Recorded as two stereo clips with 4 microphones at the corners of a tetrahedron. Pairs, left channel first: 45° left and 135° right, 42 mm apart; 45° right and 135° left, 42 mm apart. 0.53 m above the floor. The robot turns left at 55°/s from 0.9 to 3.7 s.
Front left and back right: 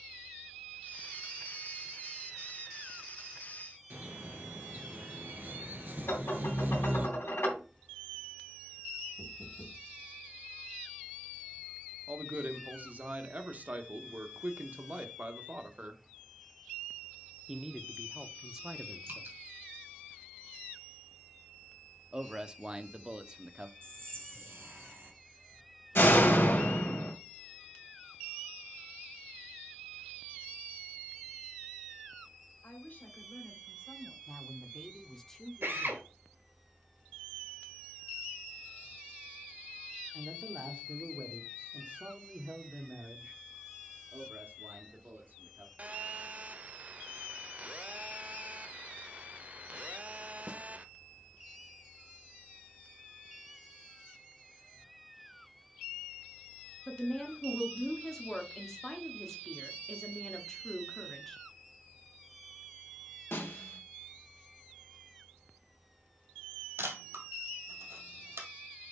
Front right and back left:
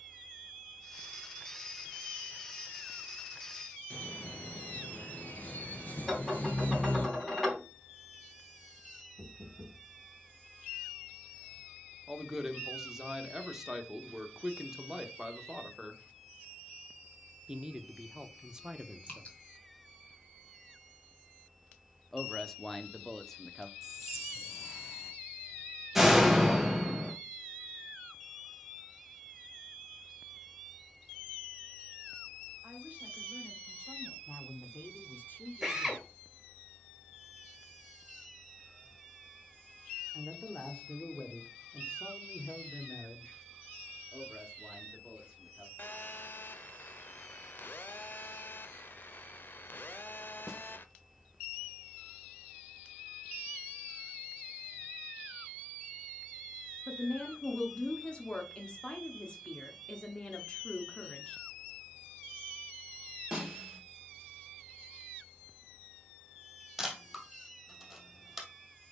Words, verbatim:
All the good impulses I had ever stifled were quickened to life by the thought of her. He needed to be helped in spite of himself. Over us whined the bullets from the cup. I wish I could learn it from someone. Now, when the baby was two years old. And at the last they were wedded and solemnly held their marriage. Over us whined the bullets from the cup. But the man who will do his work in spite of his fear is a man of true courage.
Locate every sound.
3.9 s a bird: 95° right, 2 m
6.1 s dishes clattering: 45° left, 3 m
9.2 s knocking: 130° left, 0.8 m
12.1 s a man speaking: 150° right, 1.0 m
17.5 s a man speaking: 175° left, 0.8 m
19.1 s dripping: 105° right, 2 m
22.1 s a man speaking: 120° right, 0.6 m
23.8 s whispering: 140° right, 3 m
25.9 s a door slam: 50° left, 2.5 m
32.6 s a woman speaking: 75° left, 3 m
34.3 s a man speaking: 30° right, 1.0 m
35.6 s a drill: 140° right, 2.0 m
40.1 s a man speaking: 100° right, 1.1 m
44.1 s a man speaking: 145° right, 1.5 m
45.8 s a phone buzzing: 80° right, 0.6 m
50.5 s a snare drum: 145° right, 0.7 m
56.9 s a woman speaking: 20° right, 1.1 m
63.3 s a snare drum: 60° left, 3.5 m
66.8 s a camera shutter: 135° right, 2.5 m